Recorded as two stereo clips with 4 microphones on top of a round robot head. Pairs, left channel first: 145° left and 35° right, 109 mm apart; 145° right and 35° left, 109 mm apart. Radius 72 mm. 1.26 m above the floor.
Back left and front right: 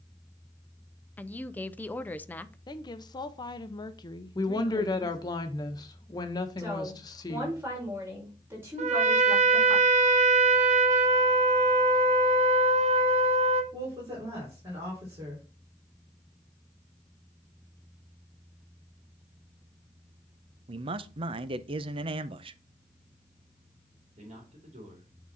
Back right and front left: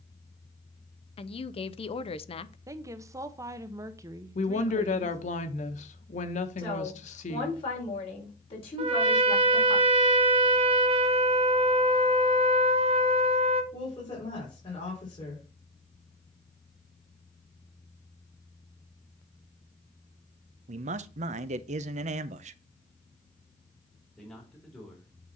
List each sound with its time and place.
1.2 s a woman speaking: 140° right, 0.7 m
2.7 s a woman speaking: 95° left, 0.8 m
4.3 s a woman speaking: 160° right, 1.2 m
6.6 s a woman speaking: 105° right, 5.5 m
8.8 s a trumpet: 5° right, 0.9 m
13.7 s a woman speaking: 95° right, 3.5 m
20.7 s a man speaking: 10° left, 0.6 m
24.2 s a man speaking: 70° right, 3 m